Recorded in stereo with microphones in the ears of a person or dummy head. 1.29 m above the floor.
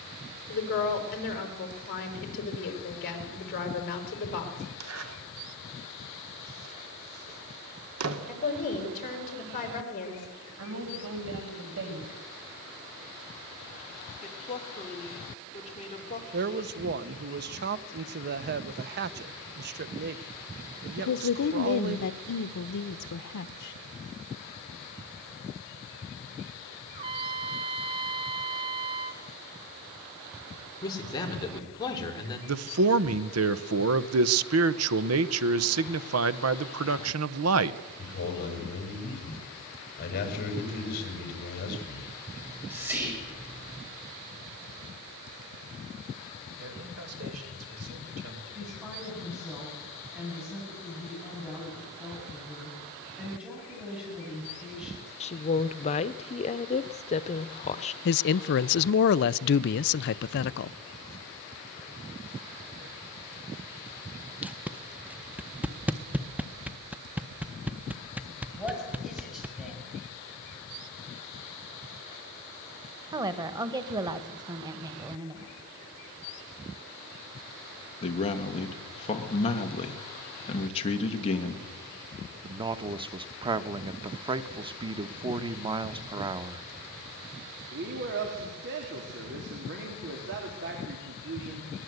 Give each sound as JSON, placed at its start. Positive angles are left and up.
{"t": 0.5, "sound": "a woman speaking", "side_deg": 50, "distance_m": 5.0}
{"t": 4.8, "sound": "a zipper", "side_deg": -80, "distance_m": 2.0}
{"t": 8.3, "sound": "a woman speaking", "side_deg": 35, "distance_m": 5.0}
{"t": 10.6, "sound": "a woman speaking", "side_deg": -75, "distance_m": 5.5}
{"t": 14.2, "sound": "a woman speaking", "side_deg": 30, "distance_m": 4.0}
{"t": 16.3, "sound": "a man speaking", "side_deg": -55, "distance_m": 0.9}
{"t": 21.0, "sound": "a woman speaking", "side_deg": 65, "distance_m": 0.9}
{"t": 26.9, "sound": "a trumpet", "side_deg": -30, "distance_m": 1.2}
{"t": 30.8, "sound": "a man speaking", "side_deg": 20, "distance_m": 5.0}
{"t": 32.5, "sound": "a man speaking", "side_deg": -85, "distance_m": 0.8}
{"t": 38.0, "sound": "a man speaking", "side_deg": 50, "distance_m": 6.5}
{"t": 42.4, "sound": "whispering", "side_deg": -15, "distance_m": 6.0}
{"t": 46.6, "sound": "a man speaking", "side_deg": -85, "distance_m": 6.5}
{"t": 48.5, "sound": "a woman speaking", "side_deg": -10, "distance_m": 9.5}
{"t": 55.2, "sound": "a woman speaking", "side_deg": 30, "distance_m": 0.9}
{"t": 58.0, "sound": "a man speaking", "side_deg": 50, "distance_m": 0.5}
{"t": 64.4, "sound": "tape being pulled", "side_deg": -5, "distance_m": 0.7}
{"t": 68.5, "sound": "a man speaking", "side_deg": -5, "distance_m": 7.5}
{"t": 73.1, "sound": "a woman speaking", "side_deg": -20, "distance_m": 1.5}
{"t": 78.0, "sound": "a man speaking", "side_deg": 25, "distance_m": 2.5}
{"t": 82.4, "sound": "a man speaking", "side_deg": -25, "distance_m": 1.0}
{"t": 87.7, "sound": "a man speaking", "side_deg": -70, "distance_m": 3.5}